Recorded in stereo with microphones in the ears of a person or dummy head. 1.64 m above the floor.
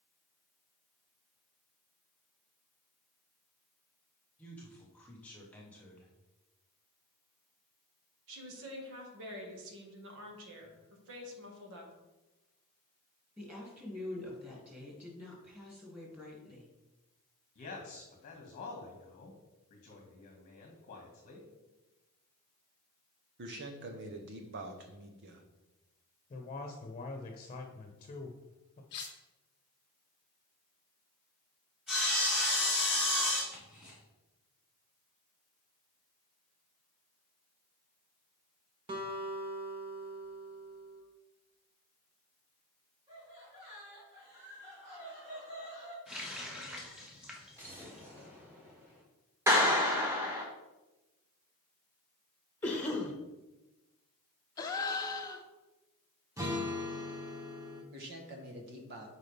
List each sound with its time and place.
4.4 s a man speaking: 10° left (ahead or behind), 1.2 m
8.3 s a woman speaking: 75° right (ahead or behind), 1.9 m
13.4 s a woman speaking: 5° right (ahead or behind), 2.5 m
17.6 s a man speaking: 40° left (ahead or behind), 2.0 m
23.4 s a man speaking: 60° right (ahead or behind), 1.0 m
26.3 s a man speaking: 35° left (ahead or behind), 0.8 m
28.9 s cutlery clinking: 20° left (ahead or behind), 0.8 m
31.9 s sawing: centre (ahead or behind), 2 m
33.5 s ticking: 10° right (ahead or behind), 2.5 m
38.9 s a guitar: 30° right (ahead or behind), 1.0 m
43.1 s laughter: 30° right (ahead or behind), 3 m
46.1 s a running tap: 5° right (ahead or behind), 1.2 m
47.6 s an explosion: 10° right (ahead or behind), 2.5 m
49.5 s a clap: 15° right (ahead or behind), 1.3 m
52.6 s a cough: 10° left (ahead or behind), 1.1 m
54.6 s a gasp: 20° left (ahead or behind), 0.7 m
56.4 s a guitar: 15° right (ahead or behind), 1.1 m
57.9 s a man speaking: 60° right (ahead or behind), 1.4 m